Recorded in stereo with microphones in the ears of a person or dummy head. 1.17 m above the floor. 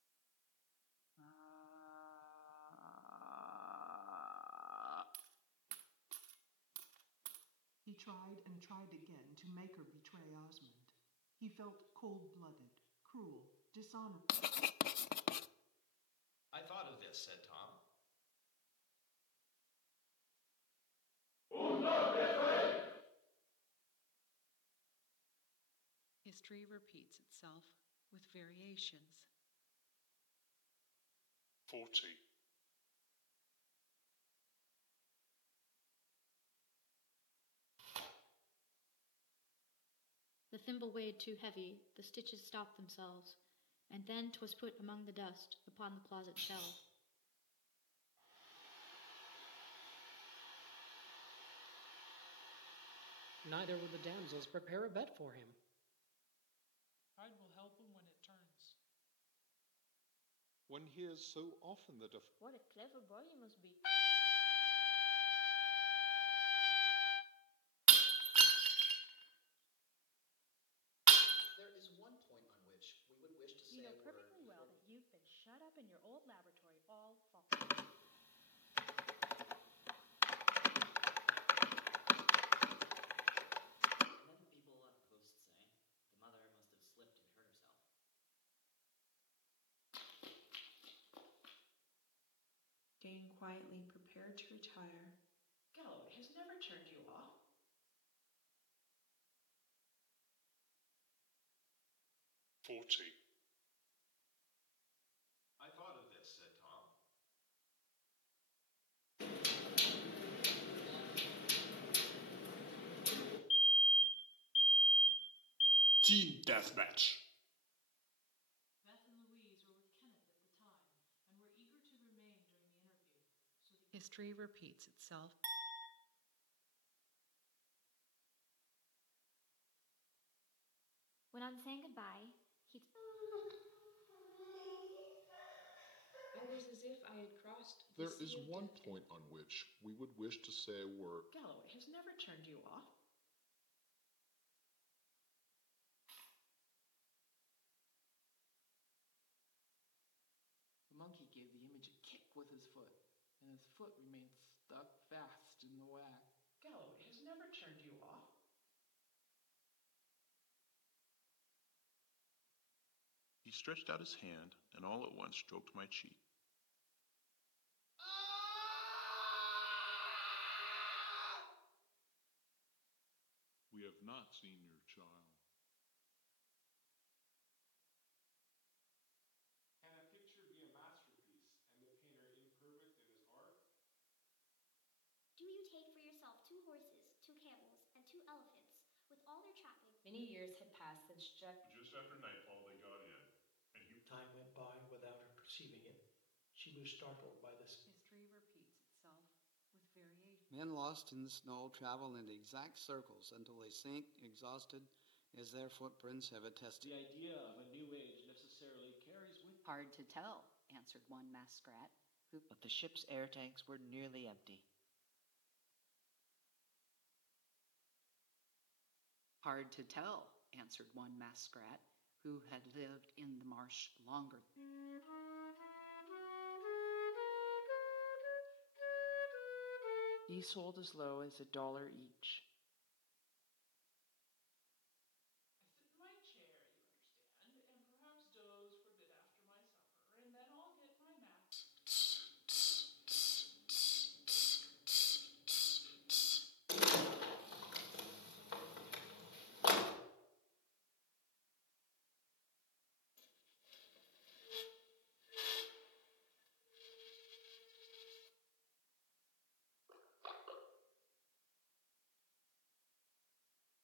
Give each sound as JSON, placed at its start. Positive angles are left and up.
{"t": 1.2, "sound": "frying", "side_deg": 85, "distance_m": 0.9}
{"t": 5.1, "sound": "a dropped coin", "side_deg": -45, "distance_m": 0.9}
{"t": 7.9, "sound": "a woman speaking", "side_deg": -80, "distance_m": 1.1}
{"t": 14.3, "sound": "writing", "side_deg": 50, "distance_m": 0.5}
{"t": 16.5, "sound": "a man speaking", "side_deg": 60, "distance_m": 3.5}
{"t": 21.5, "sound": "a shout", "side_deg": 10, "distance_m": 0.9}
{"t": 26.2, "sound": "a woman speaking", "side_deg": 60, "distance_m": 0.8}
{"t": 31.7, "sound": "a man speaking", "side_deg": 15, "distance_m": 0.6}
{"t": 37.8, "sound": "tearing paper", "side_deg": -40, "distance_m": 2.0}
{"t": 40.5, "sound": "a woman speaking", "side_deg": 45, "distance_m": 0.8}
{"t": 46.4, "sound": "a clunk", "side_deg": -10, "distance_m": 8.5}
{"t": 48.2, "sound": "a hair dryer", "side_deg": -20, "distance_m": 8.0}
{"t": 53.4, "sound": "a man speaking", "side_deg": -45, "distance_m": 0.7}
{"t": 57.2, "sound": "a woman speaking", "side_deg": 45, "distance_m": 1.9}
{"t": 60.7, "sound": "a man speaking", "side_deg": -30, "distance_m": 0.5}
{"t": 62.4, "sound": "a woman speaking", "side_deg": 20, "distance_m": 1.3}
{"t": 63.8, "sound": "a trumpet", "side_deg": 55, "distance_m": 1.0}
{"t": 67.9, "sound": "breaking glass", "side_deg": -35, "distance_m": 2.0}
{"t": 71.6, "sound": "a man speaking", "side_deg": 70, "distance_m": 5.0}
{"t": 73.7, "sound": "a woman speaking", "side_deg": -15, "distance_m": 1.8}
{"t": 77.5, "sound": "typing on a keyboard", "side_deg": 15, "distance_m": 0.8}
{"t": 84.2, "sound": "a man speaking", "side_deg": 60, "distance_m": 4.5}
{"t": 89.9, "sound": "running footsteps", "side_deg": 65, "distance_m": 3.0}
{"t": 93.0, "sound": "a woman speaking", "side_deg": 75, "distance_m": 3.0}
{"t": 95.7, "sound": "a woman speaking", "side_deg": 75, "distance_m": 6.5}
{"t": 102.6, "sound": "a man speaking", "side_deg": -40, "distance_m": 0.9}
{"t": 105.6, "sound": "a man speaking", "side_deg": 90, "distance_m": 7.5}
{"t": 109.2, "sound": "knocking", "side_deg": 50, "distance_m": 1.9}
{"t": 113.5, "sound": "a fire alarm", "side_deg": 30, "distance_m": 1.9}
{"t": 116.0, "sound": "a man speaking", "side_deg": -30, "distance_m": 1.2}
{"t": 118.8, "sound": "a woman speaking", "side_deg": 70, "distance_m": 9.5}
{"t": 123.9, "sound": "a woman speaking", "side_deg": -50, "distance_m": 0.6}
{"t": 125.4, "sound": "a clink", "side_deg": -15, "distance_m": 1.6}
{"t": 131.3, "sound": "a woman speaking", "side_deg": 10, "distance_m": 1.5}
{"t": 132.9, "sound": "laughter", "side_deg": 5, "distance_m": 4.5}
{"t": 136.3, "sound": "a woman speaking", "side_deg": 50, "distance_m": 5.0}
{"t": 138.0, "sound": "a man speaking", "side_deg": -5, "distance_m": 0.7}
{"t": 141.3, "sound": "a woman speaking", "side_deg": 55, "distance_m": 2.5}
{"t": 146.1, "sound": "a dropped coin", "side_deg": -10, "distance_m": 3.5}
{"t": 150.9, "sound": "a woman speaking", "side_deg": 70, "distance_m": 1.8}
{"t": 156.6, "sound": "a woman speaking", "side_deg": -15, "distance_m": 5.5}
{"t": 163.4, "sound": "a man speaking", "side_deg": 75, "distance_m": 0.6}
{"t": 168.0, "sound": "a scream", "side_deg": 0, "distance_m": 8.5}
{"t": 173.7, "sound": "a man speaking", "side_deg": 50, "distance_m": 0.9}
{"t": 179.8, "sound": "a man speaking", "side_deg": 20, "distance_m": 8.0}
{"t": 185.4, "sound": "a woman speaking", "side_deg": 85, "distance_m": 3.5}
{"t": 190.0, "sound": "a woman speaking", "side_deg": 0, "distance_m": 3.0}
{"t": 191.6, "sound": "a man speaking", "side_deg": -10, "distance_m": 6.5}
{"t": 194.1, "sound": "a man speaking", "side_deg": 40, "distance_m": 3.5}
{"t": 197.9, "sound": "a woman speaking", "side_deg": -15, "distance_m": 2.5}
{"t": 200.5, "sound": "a man speaking", "side_deg": -20, "distance_m": 0.5}
{"t": 206.8, "sound": "a man speaking", "side_deg": 20, "distance_m": 1.9}
{"t": 209.7, "sound": "a woman speaking", "side_deg": -20, "distance_m": 0.8}
{"t": 212.5, "sound": "a man speaking", "side_deg": -30, "distance_m": 0.5}
{"t": 219.4, "sound": "a woman speaking", "side_deg": -55, "distance_m": 0.6}
{"t": 224.6, "sound": "a flute", "side_deg": 60, "distance_m": 1.5}
{"t": 230.3, "sound": "a woman speaking", "side_deg": 20, "distance_m": 0.7}
{"t": 235.6, "sound": "a woman speaking", "side_deg": 15, "distance_m": 6.5}
{"t": 241.5, "sound": "a hiss", "side_deg": 65, "distance_m": 3.0}
{"t": 246.7, "sound": "a door slam", "side_deg": 50, "distance_m": 3.0}
{"t": 253.2, "sound": "a squeak", "side_deg": 50, "distance_m": 1.5}
{"t": 259.9, "sound": "crushing", "side_deg": -30, "distance_m": 9.0}